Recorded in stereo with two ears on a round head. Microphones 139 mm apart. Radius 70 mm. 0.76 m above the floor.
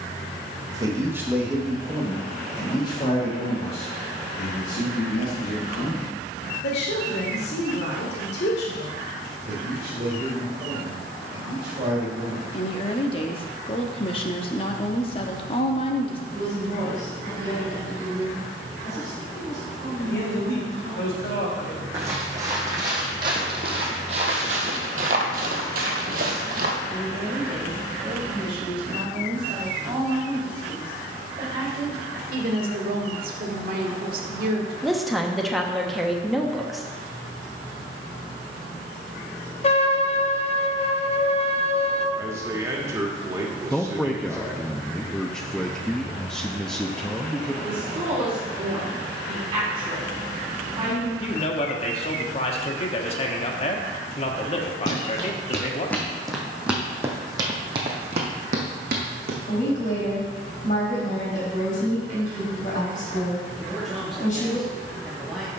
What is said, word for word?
They each lay hidden in a corner, and each fired at Ormus. They received the message in common. The children seemed bright intuitively. They each lay hidden in a corner, and each fired at Ormus. In the early days, gold commissioners not only settled all mining disputes. Even as the Romans for the mighty host of Europe. This time the traveler carried no books. As they entered, Blake was Don't break out, Emily, urged Wedgby in a submissive tone because the school is born, the actual. Do you know whether they sold the prize turkey that was hanging up there? Not the little prize turkey, the big one. A week later, Margaret learned that Rosie and Keith were out of school. When she was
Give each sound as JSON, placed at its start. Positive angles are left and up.
{"t": 0.7, "sound": "a man speaking", "side_deg": -25, "distance_m": 1.3}
{"t": 6.6, "sound": "a woman speaking", "side_deg": 75, "distance_m": 2.0}
{"t": 9.3, "sound": "a man speaking", "side_deg": -40, "distance_m": 2.0}
{"t": 12.5, "sound": "a woman speaking", "side_deg": 35, "distance_m": 0.9}
{"t": 16.3, "sound": "a woman speaking", "side_deg": 55, "distance_m": 4.0}
{"t": 20.0, "sound": "a man speaking", "side_deg": 60, "distance_m": 3.0}
{"t": 21.9, "sound": "footsteps", "side_deg": -20, "distance_m": 2.5}
{"t": 26.9, "sound": "a woman speaking", "side_deg": -30, "distance_m": 3.5}
{"t": 32.3, "sound": "a woman speaking", "side_deg": -60, "distance_m": 1.7}
{"t": 34.8, "sound": "a woman speaking", "side_deg": 0, "distance_m": 0.9}
{"t": 39.6, "sound": "a trumpet", "side_deg": 40, "distance_m": 0.6}
{"t": 42.2, "sound": "a man speaking", "side_deg": -20, "distance_m": 1.5}
{"t": 43.7, "sound": "a man speaking", "side_deg": 5, "distance_m": 0.6}
{"t": 47.6, "sound": "a woman speaking", "side_deg": -35, "distance_m": 2.5}
{"t": 51.2, "sound": "a man speaking", "side_deg": 40, "distance_m": 1.1}
{"t": 54.9, "sound": "running footsteps", "side_deg": 25, "distance_m": 2.0}
{"t": 59.5, "sound": "a woman speaking", "side_deg": 50, "distance_m": 4.0}
{"t": 63.6, "sound": "a man speaking", "side_deg": 0, "distance_m": 1.6}